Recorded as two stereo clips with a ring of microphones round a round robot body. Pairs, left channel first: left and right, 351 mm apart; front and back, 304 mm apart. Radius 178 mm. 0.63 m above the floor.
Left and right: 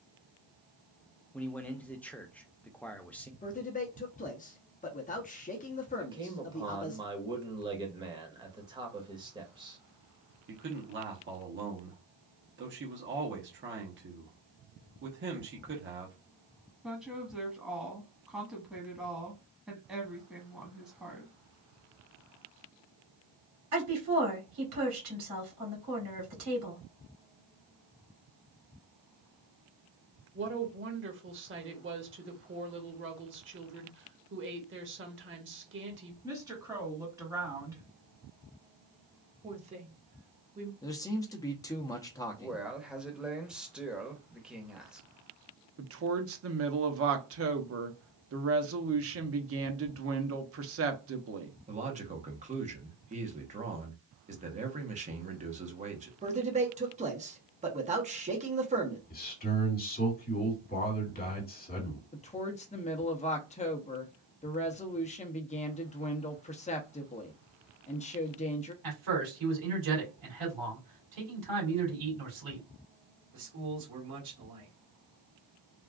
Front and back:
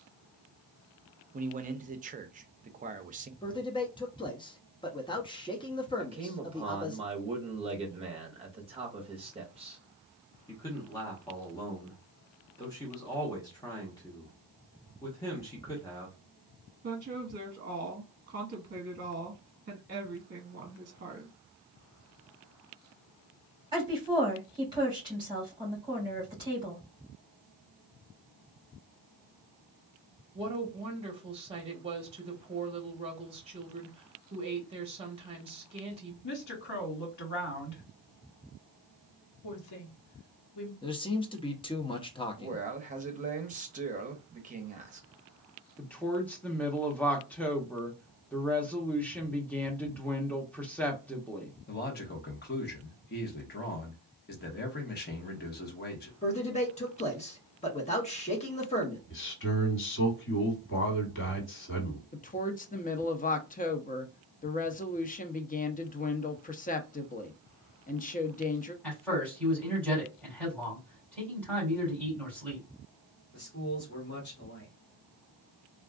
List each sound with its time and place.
1.3 s a man speaking: 170° left, 0.6 m
3.4 s a man speaking: 55° left, 0.6 m
6.0 s a man speaking: 145° right, 1.0 m
10.5 s a man speaking: 70° right, 0.8 m
16.8 s a woman speaking: 175° right, 1.0 m
23.7 s a woman speaking: 105° right, 2.5 m
30.4 s a woman speaking: 120° right, 1.0 m
36.2 s a woman speaking: 10° right, 1.6 m
39.4 s a woman speaking: 20° right, 1.1 m
40.8 s a man speaking: 30° left, 0.7 m
42.4 s a man speaking: 175° right, 0.8 m
45.8 s a woman speaking: 80° right, 0.7 m
51.7 s a man speaking: 30° right, 0.9 m
56.2 s a man speaking: 40° right, 1.0 m
59.1 s a man speaking: 35° left, 1.7 m
62.1 s a woman speaking: 35° left, 0.6 m
68.8 s a man speaking: 85° right, 2.5 m
73.3 s a man speaking: 55° right, 1.8 m